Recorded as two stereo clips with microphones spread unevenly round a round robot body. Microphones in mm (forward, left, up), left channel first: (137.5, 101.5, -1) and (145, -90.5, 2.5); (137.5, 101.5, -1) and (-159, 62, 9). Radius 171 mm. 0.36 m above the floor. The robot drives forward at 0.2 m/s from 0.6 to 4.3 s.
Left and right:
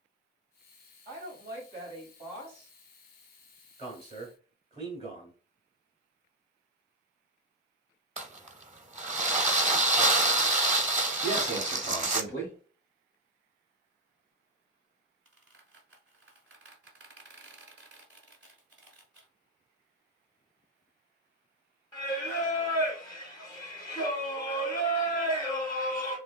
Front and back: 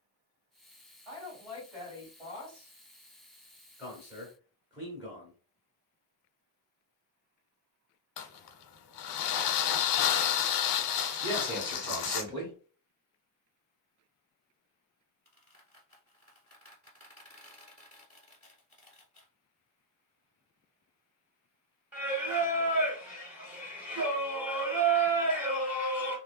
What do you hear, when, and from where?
1.1 s a woman speaking: 85° right, 1.8 m; by 2.7 s 100° right, 1.8 m
3.8 s a man speaking: 90° right, 1.1 m; by 5.4 s 105° right, 1.1 m
8.2 s crumpling: 30° right, 0.6 m
11.2 s a man speaking: 145° left, 1.5 m
15.2 s a squeak: 110° right, 0.8 m
21.9 s singing: 110° left, 0.7 m